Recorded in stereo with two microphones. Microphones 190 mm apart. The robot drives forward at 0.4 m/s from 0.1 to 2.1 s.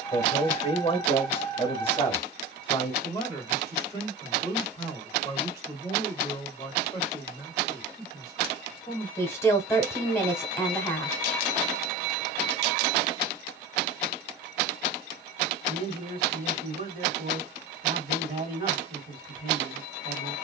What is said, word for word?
Purple, three white dogs headed the south. Five. The latter was to strengthen those powers by which the royal will, by special natural fitness. There's still thirteen minutes and a half. The engineers commission would therefore have been bad enough if his companion had not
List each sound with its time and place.
0.1 s a man speaking: 30° left (ahead or behind), 1.2 m
3.0 s a man speaking: 15° left (ahead or behind), 1.5 m
9.2 s a woman speaking: 15° left (ahead or behind), 1.0 m
15.7 s a man speaking: 30° right (ahead or behind), 2.5 m